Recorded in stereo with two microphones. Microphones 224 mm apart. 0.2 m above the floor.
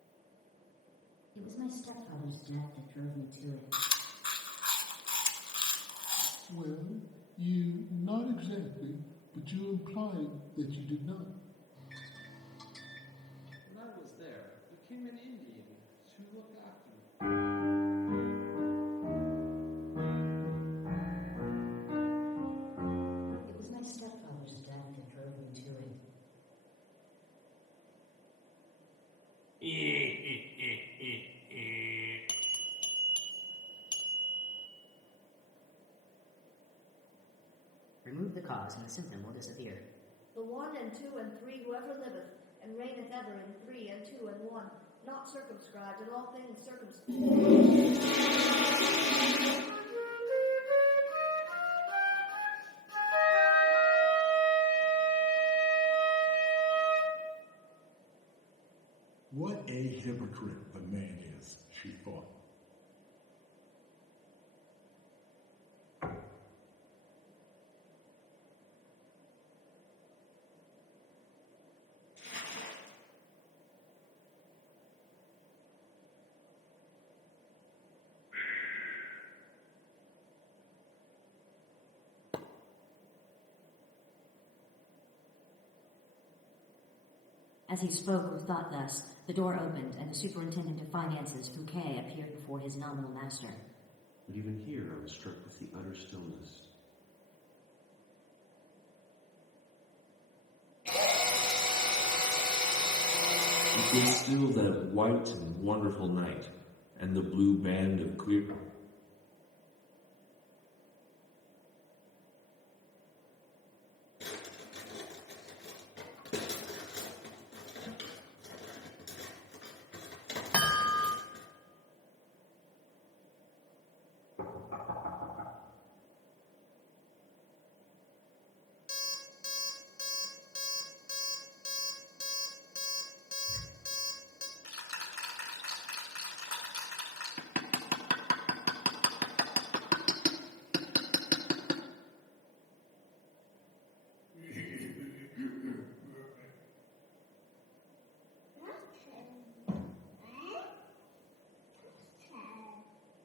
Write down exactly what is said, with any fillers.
It was my stepfather's death that drove me to it. Well, you, not exactly, but you implied that you did not. When I was there, there came an Indian to look after me. It was my stepfather's death that drove me to it. Remove the cause, and the symptom will disappear. The one and two and three, whoever liveth, and reigneth ever in three and two and one, not circumscribed, and all things circumscribed. What a hypocrite the man is, she thought. As he spoke or thought thus, the door opened, and the superintendent of finances, Fouquet, appeared before his nominal master. But even here I was struck with the utter stillness. It is still that white and wonderful night, and the blue band of clear...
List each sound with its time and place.
1.4 s a woman speaking: 65° left (ahead or behind), 2.5 m; by 3.6 s 55° left (ahead or behind), 2.5 m
3.7 s chewing: 60° left (ahead or behind), 0.8 m
6.5 s a man speaking: 25° left (ahead or behind), 1.1 m
11.8 s a microwave: centre (ahead or behind), 1.6 m
13.7 s a man speaking: 50° left (ahead or behind), 3.5 m
17.2 s a piano: 25° right (ahead or behind), 3 m
23.5 s a woman speaking: 55° left (ahead or behind), 4 m
29.6 s laughter: 35° right (ahead or behind), 1.7 m
32.3 s a bell: 20° left (ahead or behind), 1.0 m
38.0 s a man speaking: 15° left (ahead or behind), 1.6 m
40.4 s a woman speaking: 5° left (ahead or behind), 4.5 m
47.1 s a toilet flushing: 45° left (ahead or behind), 4.5 m
49.6 s a flute: 20° right (ahead or behind), 1.2 m
53.1 s a flute: 5° right (ahead or behind), 1.9 m
59.3 s a man speaking: 30° right (ahead or behind), 1.2 m
66.0 s knocking: 15° right (ahead or behind), 1.2 m
72.2 s crumpling: 55° left (ahead or behind), 2.5 m
78.3 s breathing: 60° left (ahead or behind), 3 m
82.3 s a splash: 20° right (ahead or behind), 0.5 m
87.7 s a woman speaking: 25° left (ahead or behind), 1.5 m
94.3 s a man speaking: 25° right (ahead or behind), 1.8 m
100.8 s a drill: 40° left (ahead or behind), 3.5 m
103.7 s a man speaking: 30° left (ahead or behind), 1.3 m
108.5 s knocking: 45° left (ahead or behind), 1.7 m
114.2 s a drawer: 55° left (ahead or behind), 1.8 m
120.5 s a chime: 5° left (ahead or behind), 1.4 m
124.4 s knocking: 70° left (ahead or behind), 3 m
128.9 s an alarm clock: 40° left (ahead or behind), 1.3 m
133.5 s ticking: 70° left (ahead or behind), 3.5 m
137.4 s hammering: 40° right (ahead or behind), 0.6 m
144.3 s laughter: 45° left (ahead or behind), 4 m
148.6 s a child speaking: 30° right (ahead or behind), 2.5 m